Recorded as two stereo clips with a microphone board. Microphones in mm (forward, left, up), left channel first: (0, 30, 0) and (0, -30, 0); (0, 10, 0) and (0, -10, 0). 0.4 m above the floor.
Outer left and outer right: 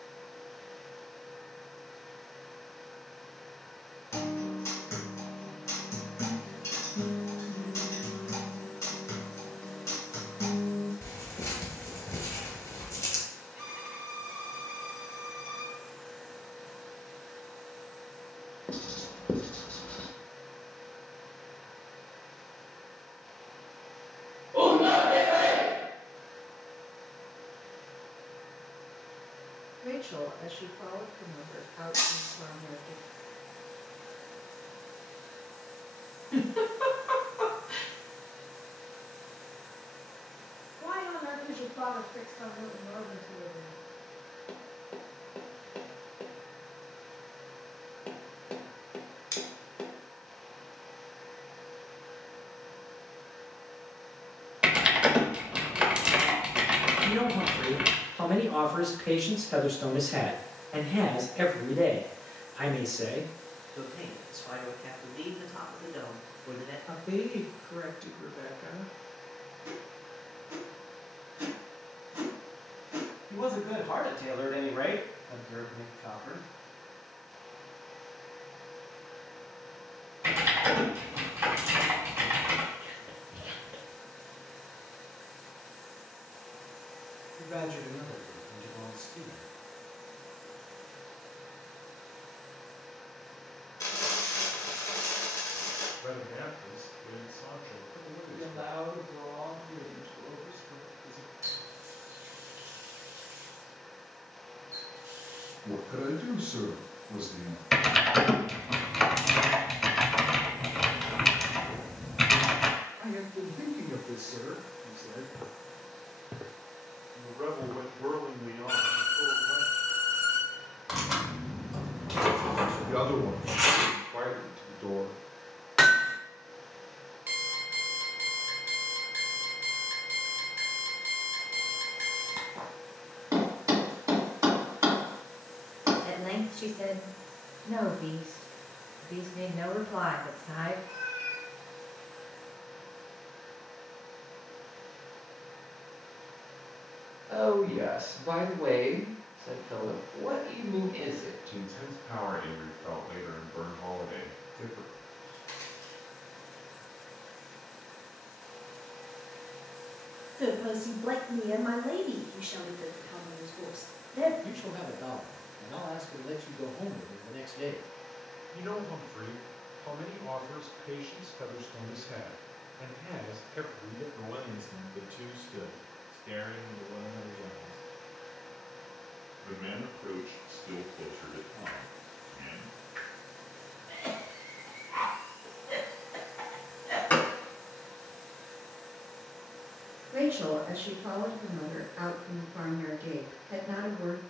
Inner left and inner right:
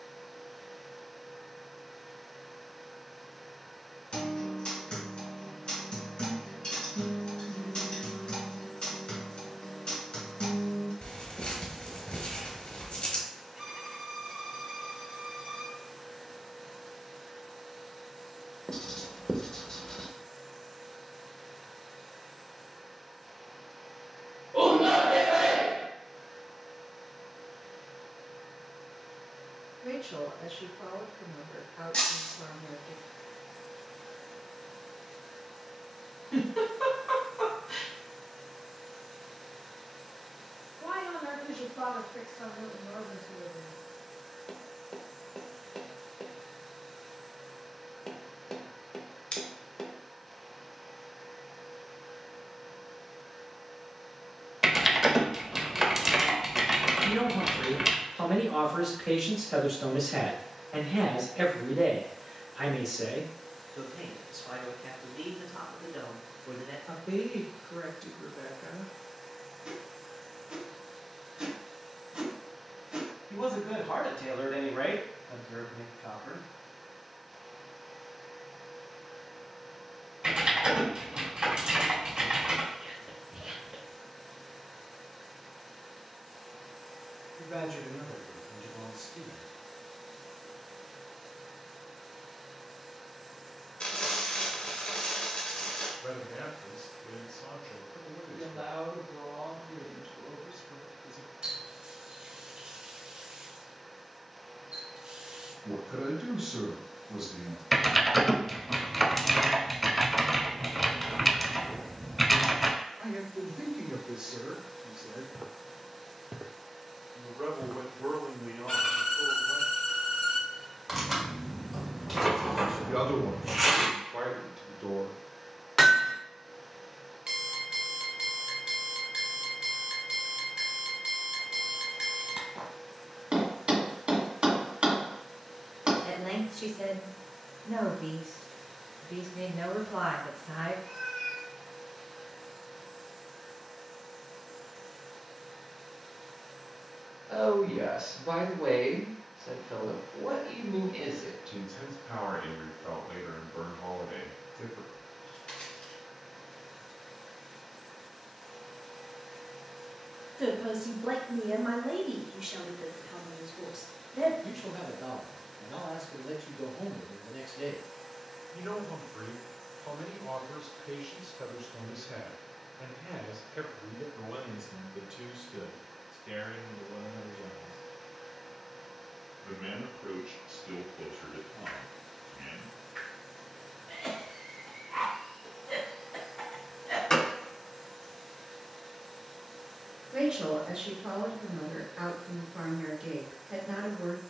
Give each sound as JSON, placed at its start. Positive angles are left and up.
{"t": 4.1, "sound": "a guitar", "side_deg": 60, "distance_m": 2.0}
{"t": 11.0, "sound": "tearing paper", "side_deg": 65, "distance_m": 0.9}
{"t": 13.6, "sound": "a violin", "side_deg": -60, "distance_m": 1.8}
{"t": 18.7, "sound": "writing", "side_deg": 25, "distance_m": 0.6}
{"t": 24.5, "sound": "a shout", "side_deg": -40, "distance_m": 0.9}
{"t": 29.8, "sound": "a woman speaking", "side_deg": 5, "distance_m": 1.2}
{"t": 31.9, "sound": "breaking glass", "side_deg": 75, "distance_m": 1.5}
{"t": 36.3, "sound": "a giggle", "side_deg": 15, "distance_m": 1.0}
{"t": 40.8, "sound": "a woman speaking", "side_deg": 40, "distance_m": 1.7}
{"t": 44.5, "sound": "tapping", "side_deg": 20, "distance_m": 0.6}
{"t": 49.3, "sound": "scissors", "side_deg": 65, "distance_m": 0.8}
{"t": 54.6, "sound": "typing on a keyboard", "side_deg": -20, "distance_m": 0.5}
{"t": 57.0, "sound": "a man speaking", "side_deg": 0, "distance_m": 1.0}
{"t": 63.7, "sound": "a man speaking", "side_deg": 10, "distance_m": 1.2}
{"t": 66.9, "sound": "a woman speaking", "side_deg": 5, "distance_m": 0.8}
{"t": 69.7, "sound": "a whoosh", "side_deg": -55, "distance_m": 1.4}
{"t": 73.3, "sound": "a man speaking", "side_deg": 70, "distance_m": 2.0}
{"t": 80.2, "sound": "typing on a keyboard", "side_deg": -55, "distance_m": 1.6}
{"t": 82.7, "sound": "whispering", "side_deg": -35, "distance_m": 1.1}
{"t": 87.4, "sound": "a man speaking", "side_deg": 15, "distance_m": 1.1}
{"t": 93.8, "sound": "frying", "side_deg": 80, "distance_m": 1.2}
{"t": 96.0, "sound": "a man speaking", "side_deg": 40, "distance_m": 1.3}
{"t": 98.3, "sound": "a woman speaking", "side_deg": -50, "distance_m": 2.0}
{"t": 101.4, "sound": "a running tap", "side_deg": -65, "distance_m": 1.4}
{"t": 105.6, "sound": "a man speaking", "side_deg": -25, "distance_m": 1.5}
{"t": 107.7, "sound": "typing on a keyboard", "side_deg": 5, "distance_m": 0.6}
{"t": 113.0, "sound": "a man speaking", "side_deg": -30, "distance_m": 1.5}
{"t": 115.3, "sound": "footsteps", "side_deg": 10, "distance_m": 1.0}
{"t": 117.1, "sound": "a man speaking", "side_deg": -40, "distance_m": 1.0}
{"t": 118.7, "sound": "a violin", "side_deg": 65, "distance_m": 1.8}
{"t": 120.9, "sound": "tearing paper", "side_deg": -5, "distance_m": 1.5}
{"t": 122.9, "sound": "a man speaking", "side_deg": -20, "distance_m": 0.8}
{"t": 125.8, "sound": "hammering", "side_deg": 5, "distance_m": 0.7}
{"t": 127.3, "sound": "an alarm clock", "side_deg": -45, "distance_m": 1.0}
{"t": 133.3, "sound": "a thud", "side_deg": -60, "distance_m": 1.2}
{"t": 136.0, "sound": "a woman speaking", "side_deg": 15, "distance_m": 1.1}
{"t": 140.8, "sound": "a cat meowing", "side_deg": 55, "distance_m": 2.0}
{"t": 147.3, "sound": "a woman speaking", "side_deg": -40, "distance_m": 1.3}
{"t": 151.5, "sound": "a man speaking", "side_deg": 25, "distance_m": 1.9}
{"t": 154.9, "sound": "a crack", "side_deg": 70, "distance_m": 2.0}
{"t": 160.4, "sound": "a woman speaking", "side_deg": -25, "distance_m": 1.2}
{"t": 164.4, "sound": "a man speaking", "side_deg": -5, "distance_m": 1.1}
{"t": 168.5, "sound": "a man speaking", "side_deg": -10, "distance_m": 0.8}
{"t": 174.2, "sound": "a man speaking", "side_deg": -30, "distance_m": 1.3}
{"t": 179.4, "sound": "a man speaking", "side_deg": -50, "distance_m": 1.8}
{"t": 181.7, "sound": "a whoosh", "side_deg": -5, "distance_m": 0.8}
{"t": 183.9, "sound": "a cough", "side_deg": 35, "distance_m": 1.8}
{"t": 187.1, "sound": "a gunshot", "side_deg": 30, "distance_m": 0.7}
{"t": 190.1, "sound": "a woman speaking", "side_deg": -45, "distance_m": 1.5}